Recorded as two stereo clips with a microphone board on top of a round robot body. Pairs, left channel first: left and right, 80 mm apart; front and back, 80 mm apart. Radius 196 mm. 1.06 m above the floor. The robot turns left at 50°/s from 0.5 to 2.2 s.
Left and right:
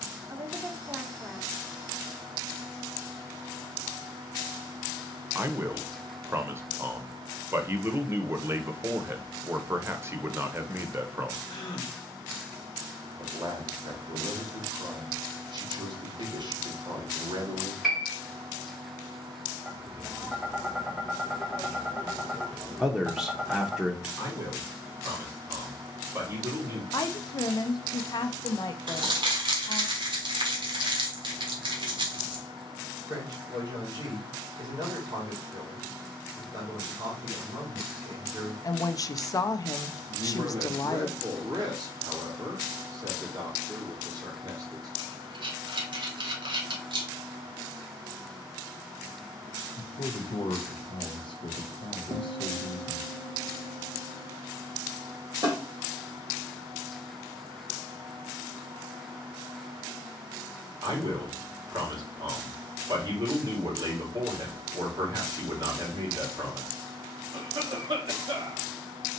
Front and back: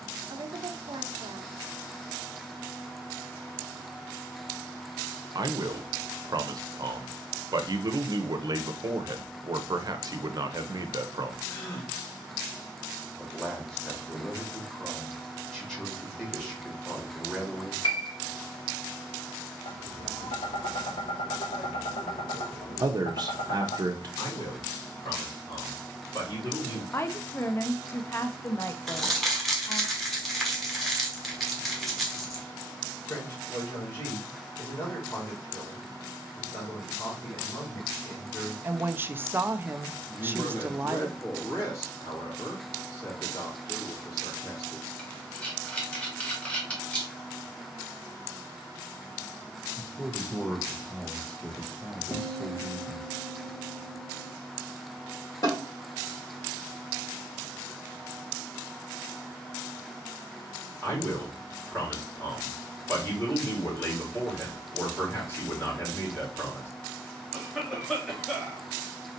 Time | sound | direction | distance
0.3 | a woman speaking | 145° right | 0.8 m
5.3 | a man speaking | 145° right | 0.8 m
11.5 | a gasp | 70° left | 1.0 m
13.2 | a man speaking | 85° right | 2 m
17.8 | a piano | 5° right | 1.6 m
19.6 | tapping | 10° right | 0.6 m
22.8 | a man speaking | 175° right | 0.8 m
24.2 | a man speaking | 35° right | 2.5 m
26.9 | a woman speaking | 60° left | 0.6 m
28.9 | crumpling | 90° right | 1.3 m
33.1 | a man speaking | 60° right | 2.5 m
38.6 | a woman speaking | 120° left | 0.6 m
40.1 | a man speaking | 50° right | 2 m
45.0 | breathing | 75° right | 1.1 m
49.8 | a man speaking | 80° left | 1.0 m
52.1 | a guitar | 65° right | 1.9 m
55.4 | a snare drum | 50° right | 2.5 m
60.8 | a man speaking | 60° right | 2.5 m
67.3 | a cough | 85° right | 2 m